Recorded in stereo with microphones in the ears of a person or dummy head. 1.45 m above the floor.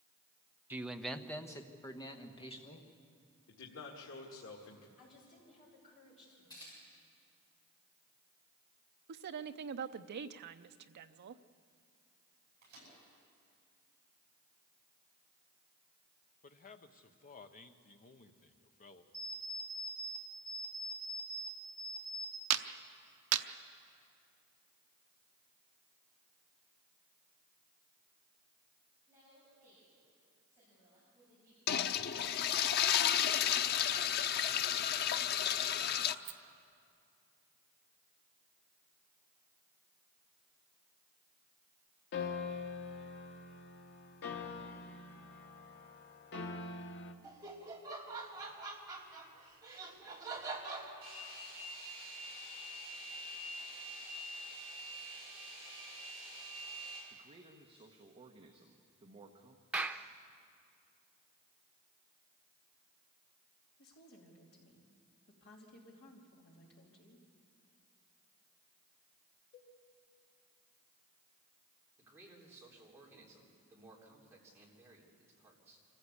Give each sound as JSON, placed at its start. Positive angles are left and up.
{"t": 0.7, "sound": "a man speaking", "side_deg": -10, "distance_m": 0.7}
{"t": 3.5, "sound": "a man speaking", "side_deg": 75, "distance_m": 1.8}
{"t": 5.0, "sound": "a woman speaking", "side_deg": 40, "distance_m": 6.5}
{"t": 6.5, "sound": "a camera shutter", "side_deg": 25, "distance_m": 7.5}
{"t": 9.1, "sound": "a woman speaking", "side_deg": -60, "distance_m": 0.6}
{"t": 12.6, "sound": "a microwave", "side_deg": -55, "distance_m": 8.5}
{"t": 16.4, "sound": "a man speaking", "side_deg": 45, "distance_m": 1.0}
{"t": 19.1, "sound": "an alarm clock", "side_deg": 45, "distance_m": 4.0}
{"t": 22.5, "sound": "a clap", "side_deg": -80, "distance_m": 0.7}
{"t": 29.1, "sound": "a woman speaking", "side_deg": -10, "distance_m": 7.5}
{"t": 31.7, "sound": "a toilet flushing", "side_deg": 55, "distance_m": 0.7}
{"t": 36.2, "sound": "a rattle", "side_deg": -50, "distance_m": 0.8}
{"t": 42.1, "sound": "a piano", "side_deg": 55, "distance_m": 1.1}
{"t": 47.2, "sound": "laughter", "side_deg": -20, "distance_m": 3.0}
{"t": 51.0, "sound": "a hair dryer", "side_deg": -25, "distance_m": 8.5}
{"t": 57.1, "sound": "a man speaking", "side_deg": -30, "distance_m": 1.1}
{"t": 59.7, "sound": "a clap", "side_deg": -15, "distance_m": 0.6}
{"t": 63.8, "sound": "a woman speaking", "side_deg": 55, "distance_m": 3.0}
{"t": 69.5, "sound": "a cowbell", "side_deg": 60, "distance_m": 5.5}
{"t": 72.0, "sound": "a man speaking", "side_deg": -10, "distance_m": 3.5}